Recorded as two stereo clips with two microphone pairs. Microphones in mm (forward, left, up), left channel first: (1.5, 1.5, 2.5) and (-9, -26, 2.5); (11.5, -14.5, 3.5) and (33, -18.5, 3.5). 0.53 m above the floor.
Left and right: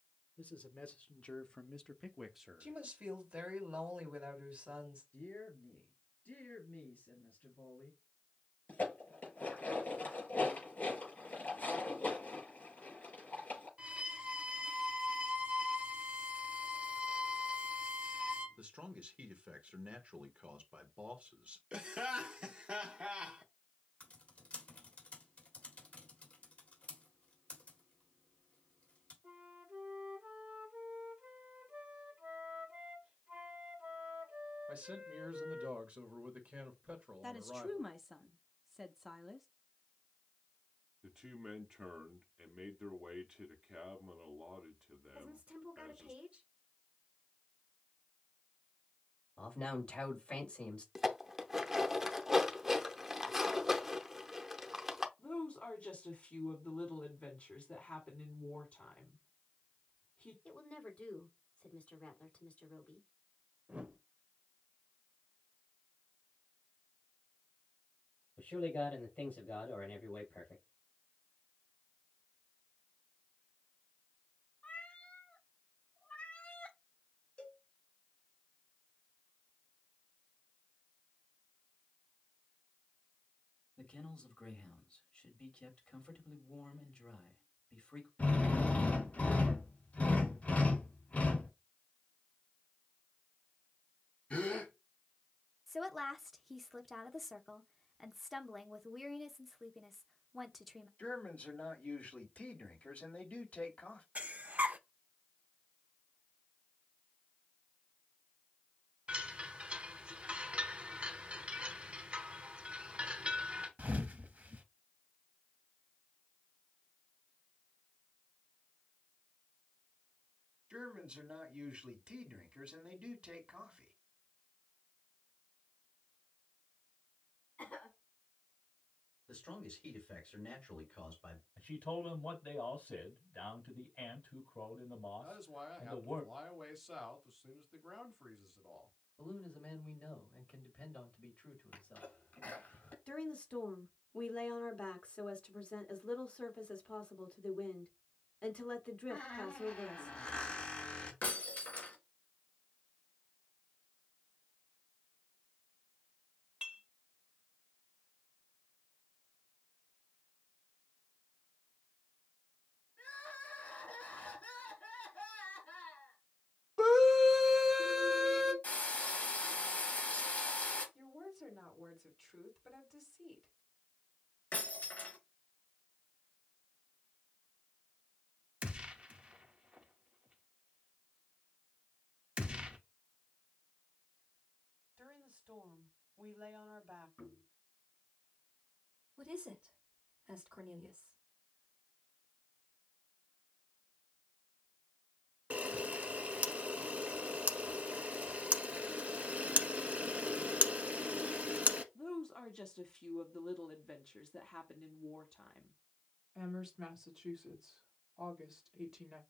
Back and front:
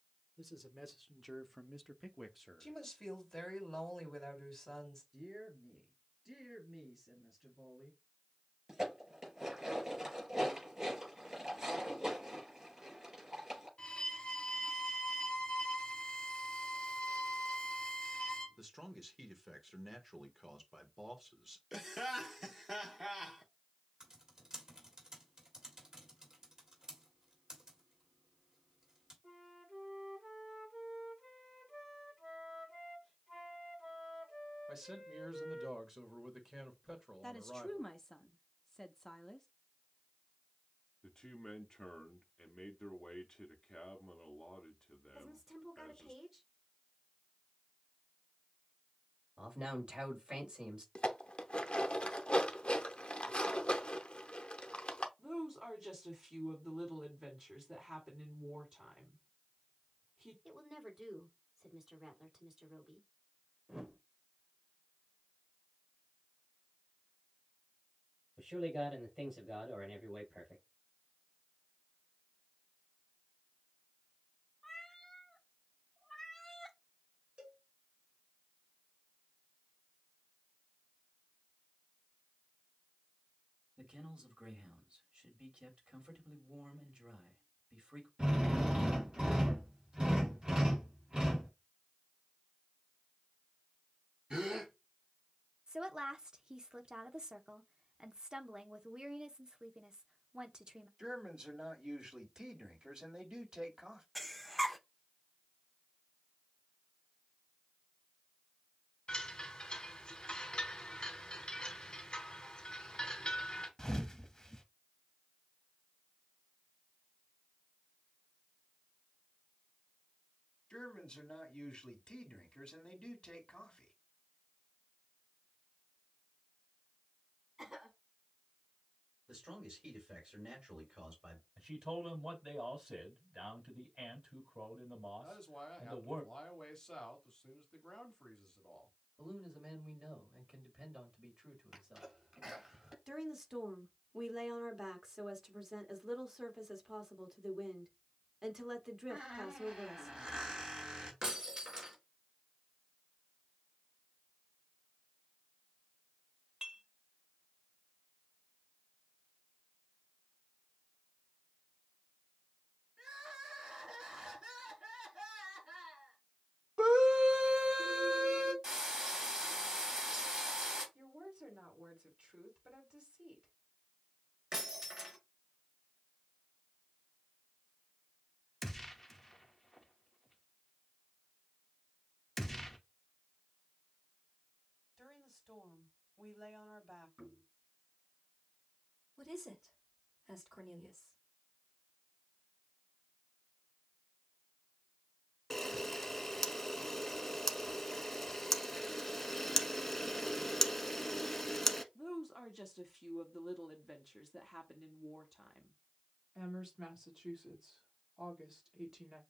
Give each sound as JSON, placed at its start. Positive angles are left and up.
{"t": 0.4, "sound": "a man speaking", "azimuth_deg": 75, "distance_m": 1.3}
{"t": 2.6, "sound": "a woman speaking", "azimuth_deg": -120, "distance_m": 2.0}
{"t": 5.1, "sound": "a woman speaking", "azimuth_deg": 65, "distance_m": 3.0}
{"t": 8.7, "sound": "dishes clattering", "azimuth_deg": 60, "distance_m": 5.0}
{"t": 13.8, "sound": "a violin", "azimuth_deg": -155, "distance_m": 1.7}
{"t": 18.6, "sound": "a man speaking", "azimuth_deg": -90, "distance_m": 1.2}
{"t": 21.7, "sound": "laughter", "azimuth_deg": -85, "distance_m": 0.9}
{"t": 24.0, "sound": "typing on a keyboard", "azimuth_deg": 45, "distance_m": 1.8}
{"t": 29.2, "sound": "a flute", "azimuth_deg": -85, "distance_m": 1.8}
{"t": 34.7, "sound": "a man speaking", "azimuth_deg": -80, "distance_m": 1.5}
{"t": 37.2, "sound": "a woman speaking", "azimuth_deg": -170, "distance_m": 0.6}
{"t": 41.0, "sound": "a man speaking", "azimuth_deg": -150, "distance_m": 0.8}
{"t": 45.1, "sound": "a woman speaking", "azimuth_deg": -80, "distance_m": 1.3}
{"t": 49.4, "sound": "a man speaking", "azimuth_deg": 25, "distance_m": 2.0}
{"t": 51.0, "sound": "dishes clattering", "azimuth_deg": 175, "distance_m": 0.7}
{"t": 55.2, "sound": "a woman speaking", "azimuth_deg": 40, "distance_m": 1.9}
{"t": 60.5, "sound": "a woman speaking", "azimuth_deg": 45, "distance_m": 1.9}
{"t": 63.7, "sound": "a whoosh", "azimuth_deg": -75, "distance_m": 0.7}
{"t": 68.4, "sound": "a man speaking", "azimuth_deg": 65, "distance_m": 3.5}
{"t": 74.6, "sound": "a cat meowing", "azimuth_deg": 95, "distance_m": 0.7}
{"t": 77.4, "sound": "a cowbell", "azimuth_deg": 20, "distance_m": 2.5}
{"t": 83.8, "sound": "a man speaking", "azimuth_deg": 20, "distance_m": 2.5}
{"t": 88.2, "sound": "a drill", "azimuth_deg": 30, "distance_m": 4.5}
{"t": 94.3, "sound": "a gasp", "azimuth_deg": 25, "distance_m": 3.0}
{"t": 95.7, "sound": "a woman speaking", "azimuth_deg": -20, "distance_m": 0.9}
{"t": 101.0, "sound": "a man speaking", "azimuth_deg": 35, "distance_m": 3.0}
{"t": 104.2, "sound": "breathing", "azimuth_deg": -100, "distance_m": 0.5}
{"t": 109.1, "sound": "a chime", "azimuth_deg": -150, "distance_m": 2.0}
{"t": 113.8, "sound": "a thud", "azimuth_deg": -125, "distance_m": 0.8}
{"t": 120.7, "sound": "a man speaking", "azimuth_deg": -150, "distance_m": 1.9}
{"t": 127.6, "sound": "a cough", "azimuth_deg": 50, "distance_m": 4.5}
{"t": 129.3, "sound": "a man speaking", "azimuth_deg": 25, "distance_m": 2.5}
{"t": 131.6, "sound": "a man speaking", "azimuth_deg": 45, "distance_m": 4.0}
{"t": 135.2, "sound": "a man speaking", "azimuth_deg": 170, "distance_m": 1.3}
{"t": 139.2, "sound": "a man speaking", "azimuth_deg": 30, "distance_m": 2.5}
{"t": 141.7, "sound": "a sneeze", "azimuth_deg": 50, "distance_m": 4.0}
{"t": 143.1, "sound": "a woman speaking", "azimuth_deg": 45, "distance_m": 1.3}
{"t": 149.1, "sound": "a squeak", "azimuth_deg": 25, "distance_m": 2.5}
{"t": 151.2, "sound": "breaking glass", "azimuth_deg": 45, "distance_m": 3.0}
{"t": 156.6, "sound": "dishes clattering", "azimuth_deg": -60, "distance_m": 1.2}
{"t": 163.0, "sound": "crying", "azimuth_deg": 30, "distance_m": 4.5}
{"t": 166.8, "sound": "a scream", "azimuth_deg": -30, "distance_m": 1.5}
{"t": 168.6, "sound": "frying", "azimuth_deg": 45, "distance_m": 2.5}
{"t": 170.9, "sound": "a woman speaking", "azimuth_deg": -20, "distance_m": 2.0}
{"t": 174.5, "sound": "breaking glass", "azimuth_deg": 45, "distance_m": 4.0}
{"t": 178.6, "sound": "a gunshot", "azimuth_deg": -115, "distance_m": 0.9}
{"t": 185.0, "sound": "a woman speaking", "azimuth_deg": -95, "distance_m": 2.5}
{"t": 187.2, "sound": "knocking", "azimuth_deg": 55, "distance_m": 5.0}
{"t": 189.2, "sound": "a woman speaking", "azimuth_deg": -85, "distance_m": 2.0}
{"t": 195.5, "sound": "a camera shutter", "azimuth_deg": -110, "distance_m": 0.9}
{"t": 201.9, "sound": "a woman speaking", "azimuth_deg": 70, "distance_m": 0.8}
{"t": 206.3, "sound": "a woman speaking", "azimuth_deg": -50, "distance_m": 1.5}